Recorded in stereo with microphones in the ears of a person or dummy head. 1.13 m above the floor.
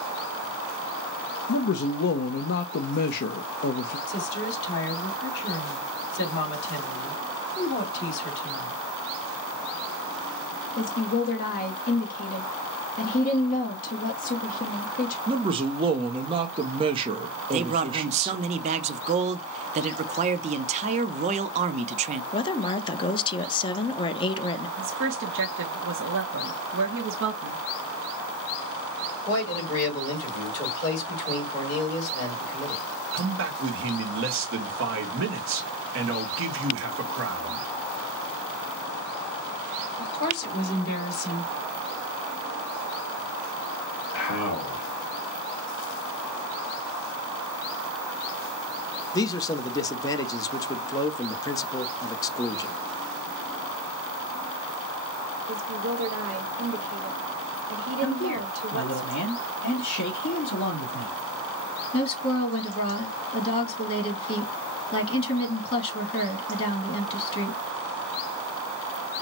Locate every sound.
1.5 s a man speaking: 55° left (ahead or behind), 0.5 m
4.1 s a woman speaking: 65° left (ahead or behind), 2.5 m
10.8 s a woman speaking: 45° left (ahead or behind), 0.8 m
15.3 s a man speaking: 25° right (ahead or behind), 0.6 m
17.5 s a man speaking: 35° right (ahead or behind), 0.5 m
22.3 s a woman speaking: 25° left (ahead or behind), 0.7 m
24.8 s a woman speaking: 60° right (ahead or behind), 0.8 m
29.3 s a man speaking: 60° left (ahead or behind), 3.5 m
33.1 s a man speaking: 65° right (ahead or behind), 1.1 m
40.0 s a woman speaking: 55° left (ahead or behind), 2.5 m
44.1 s a man speaking: 70° left (ahead or behind), 1.7 m
49.1 s a man speaking: 15° left (ahead or behind), 0.6 m
55.5 s a woman speaking: 80° right, 1.2 m
58.0 s a man speaking: 70° left (ahead or behind), 3 m
61.9 s a woman speaking: 30° left (ahead or behind), 1.7 m